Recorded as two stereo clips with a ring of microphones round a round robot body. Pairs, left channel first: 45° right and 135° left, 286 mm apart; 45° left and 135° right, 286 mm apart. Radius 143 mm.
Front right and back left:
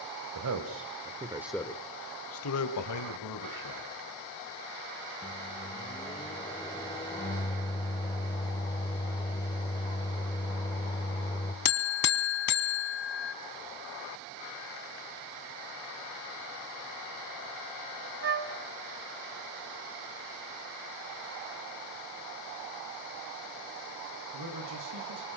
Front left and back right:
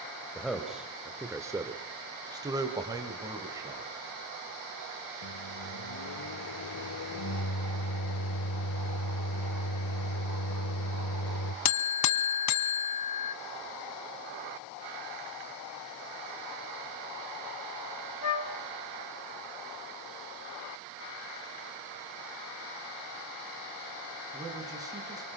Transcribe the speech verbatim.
Perhaps. I think I said it. Stood out behind the barber shop. Where did you see this?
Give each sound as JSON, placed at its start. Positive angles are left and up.
{"t": 0.3, "sound": "a man speaking", "azimuth_deg": 135, "distance_m": 1.9}
{"t": 5.2, "sound": "a microwave", "azimuth_deg": 30, "distance_m": 0.9}
{"t": 11.7, "sound": "a buzzer", "azimuth_deg": 10, "distance_m": 0.9}
{"t": 18.2, "sound": "a flute", "azimuth_deg": 80, "distance_m": 1.0}
{"t": 24.3, "sound": "a man speaking", "azimuth_deg": 145, "distance_m": 4.0}